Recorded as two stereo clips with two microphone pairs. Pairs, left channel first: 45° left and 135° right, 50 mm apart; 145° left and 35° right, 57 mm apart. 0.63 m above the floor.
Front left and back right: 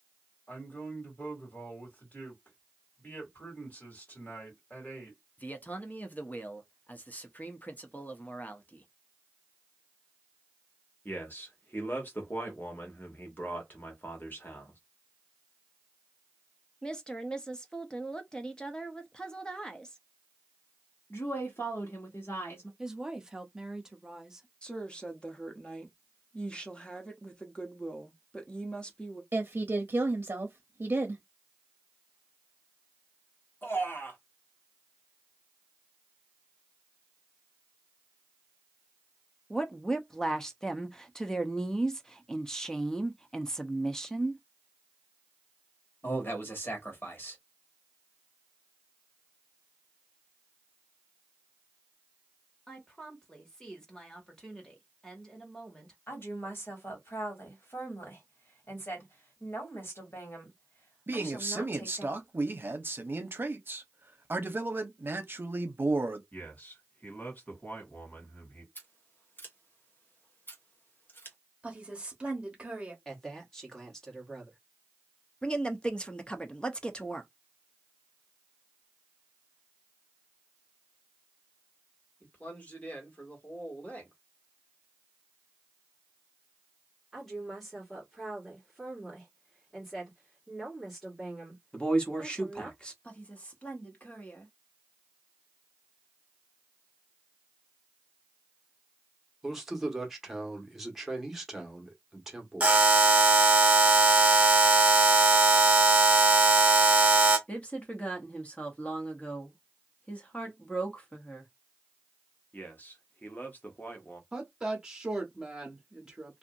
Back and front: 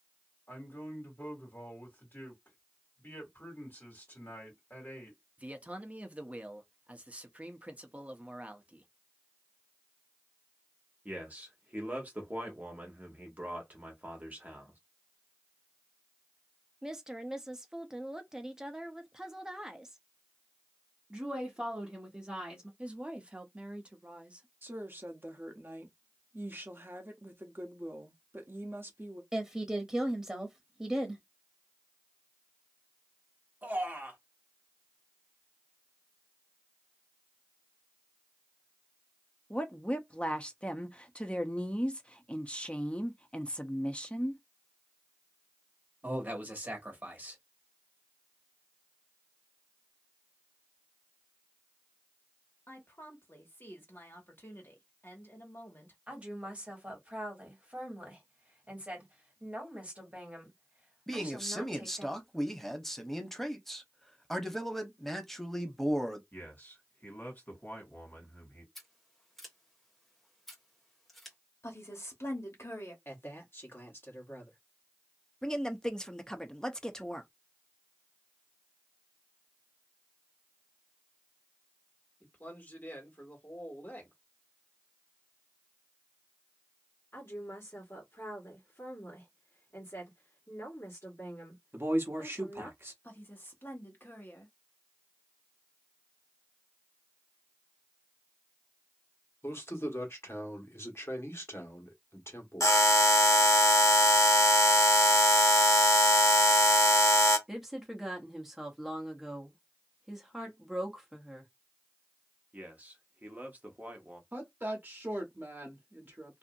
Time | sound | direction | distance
0.5 | a man speaking | 105° left | 1.9 m
5.4 | a man speaking | 20° left | 0.7 m
11.1 | a man speaking | 15° left | 1.2 m
16.8 | a woman speaking | 30° left | 0.6 m
21.1 | a woman speaking | 35° left | 1.2 m
22.8 | a woman speaking | 65° right | 0.7 m
24.6 | a woman speaking | 10° right | 0.8 m
29.3 | a woman speaking | 110° right | 0.8 m
33.6 | a man speaking | 20° left | 1.5 m
39.5 | a woman speaking | 110° left | 0.6 m
46.0 | a man speaking | 25° left | 1.4 m
52.7 | a woman speaking | 120° left | 1.6 m
56.1 | a woman speaking | 30° left | 1.8 m
61.1 | a man speaking | 130° right | 0.8 m
66.3 | a man speaking | 100° left | 2 m
68.8 | scissors | 65° left | 1.1 m
71.6 | a woman speaking | 165° left | 1.2 m
73.0 | a man speaking | 120° left | 1.3 m
75.4 | a woman speaking | 90° left | 0.6 m
82.2 | a man speaking | 100° left | 1.8 m
87.1 | a woman speaking | 130° left | 1.5 m
91.7 | a man speaking | 15° right | 0.8 m
93.0 | a woman speaking | 105° left | 1.3 m
99.4 | a man speaking | 145° left | 1.4 m
102.6 | a buzzer | 165° left | 1.0 m
107.5 | a woman speaking | 45° left | 1.2 m
112.5 | a man speaking | 15° left | 1.0 m
114.3 | a woman speaking | 65° right | 0.9 m